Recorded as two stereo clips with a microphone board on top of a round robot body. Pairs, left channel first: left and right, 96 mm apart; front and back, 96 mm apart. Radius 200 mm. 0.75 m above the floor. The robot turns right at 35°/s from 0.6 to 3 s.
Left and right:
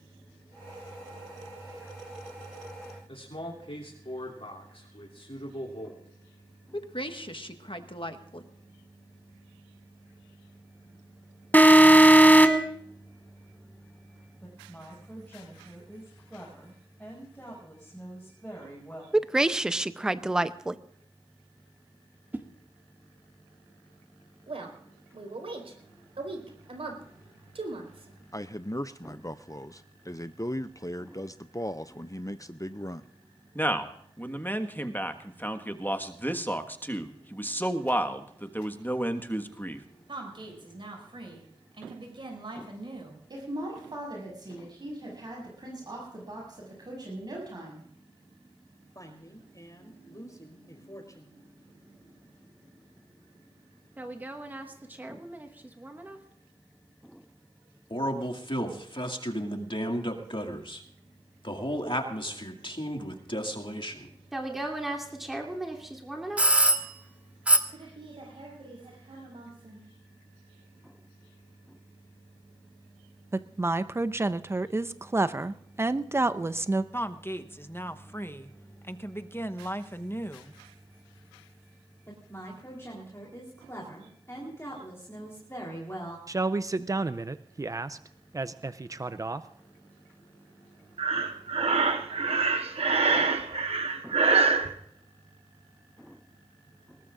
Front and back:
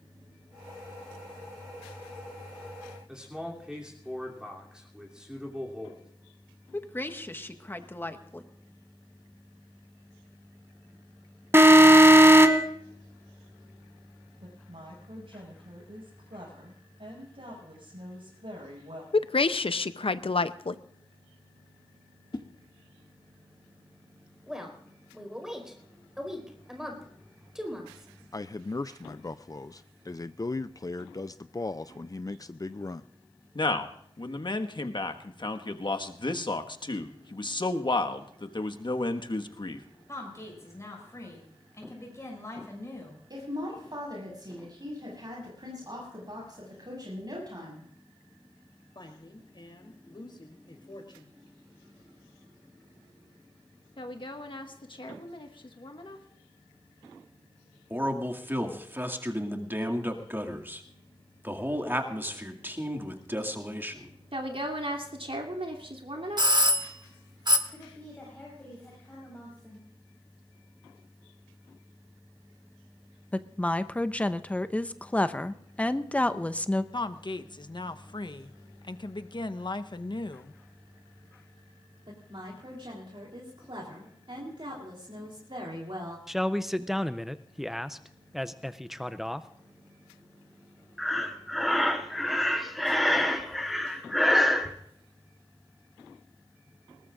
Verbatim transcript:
A small pasteboard box with suitable holes. Good gracious, she cried delightfully. My progenitor is clever and doubtless knows very well. Good gracious, she cried delightfully. Well, we will wait. A week, a month, two months. I had nursed my buffaloes, as a billiard player does the balls when he makes a big run. Now, when the man came back and found he had lost this ox too, he was so wild that there was no end to his grief. Tom Gates is now free and can begin life anew. If my father had seen it, he'd have had the prince off the box of the coach in no time. Finding and losing a fortune. Shall we go and ask the chairwoman if she's warm enough? Horrible filth festered in the dammed-up gutters. The whole atmosphere teemed with desolation. Shall we go and ask the chairwoman if she's warm enough? Could it be that Harry had come amongst them? But my progenitor is clever, and doubtless no... Tom Gates is now free, and can begin life anew. But my progenitor is clever, and doubtless knows very well. Shall we sit down a minute? He asked, as Effie trotted off.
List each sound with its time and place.
3.1 s a man speaking: 100° left, 3 m
6.7 s a woman speaking: 65° left, 1.7 m
11.5 s an alarm: 145° left, 1.8 m
14.4 s a woman speaking: 170° left, 6 m
19.1 s a woman speaking: 5° right, 0.9 m
22.3 s a whoosh: 25° right, 1.9 m
24.5 s a woman speaking: 95° right, 4.5 m
28.3 s a man speaking: 45° left, 0.7 m
33.5 s a man speaking: 25° left, 1.5 m
40.1 s a woman speaking: 60° right, 6.5 m
43.3 s a woman speaking: 135° right, 6.5 m
49.0 s a woman speaking: 35° left, 4.5 m
54.0 s a woman speaking: 20° right, 1.6 m
57.9 s a man speaking: 115° left, 2 m
64.3 s a woman speaking: 175° right, 3 m
66.4 s a doorbell: 165° right, 1.7 m
67.7 s a woman speaking: 70° right, 6 m
73.3 s a woman speaking: 60° right, 1.0 m
76.9 s a woman speaking: 25° left, 1.2 m
82.1 s a woman speaking: 155° left, 4 m
86.3 s a man speaking: 95° right, 0.8 m
91.0 s breathing: 90° right, 1.3 m